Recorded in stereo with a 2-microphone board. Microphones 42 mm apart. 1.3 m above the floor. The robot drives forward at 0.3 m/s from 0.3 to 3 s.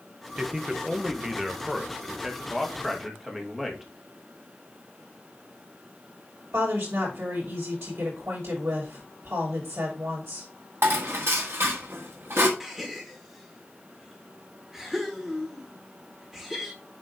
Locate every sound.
0.4 s a man speaking: 15° right (ahead or behind), 0.7 m; by 3.9 s 5° right (ahead or behind), 1.4 m
6.5 s a woman speaking: 75° right (ahead or behind), 5 m
10.8 s dishes clattering: 65° right (ahead or behind), 1.1 m
12.6 s a gasp: 10° right (ahead or behind), 1.4 m